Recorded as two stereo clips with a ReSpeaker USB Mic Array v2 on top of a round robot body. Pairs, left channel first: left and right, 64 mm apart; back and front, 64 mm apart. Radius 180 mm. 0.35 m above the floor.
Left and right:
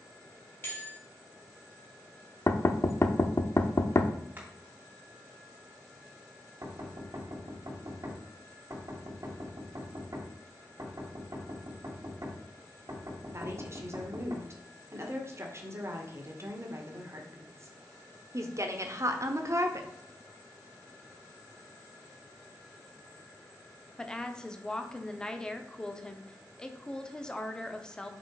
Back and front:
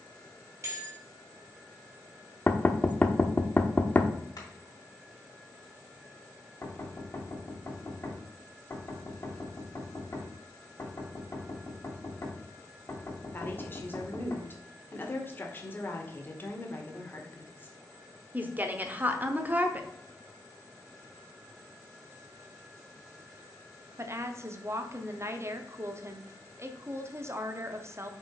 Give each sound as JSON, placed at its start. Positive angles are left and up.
{"t": 0.6, "sound": "a bell", "azimuth_deg": 40, "distance_m": 3.0}
{"t": 2.5, "sound": "knocking", "azimuth_deg": 125, "distance_m": 0.9}
{"t": 4.4, "sound": "chopping", "azimuth_deg": -155, "distance_m": 2.5}
{"t": 6.6, "sound": "knocking", "azimuth_deg": -130, "distance_m": 2.5}
{"t": 13.3, "sound": "a woman speaking", "azimuth_deg": -130, "distance_m": 1.9}
{"t": 18.3, "sound": "a woman speaking", "azimuth_deg": -60, "distance_m": 1.3}
{"t": 24.0, "sound": "a woman speaking", "azimuth_deg": 15, "distance_m": 1.2}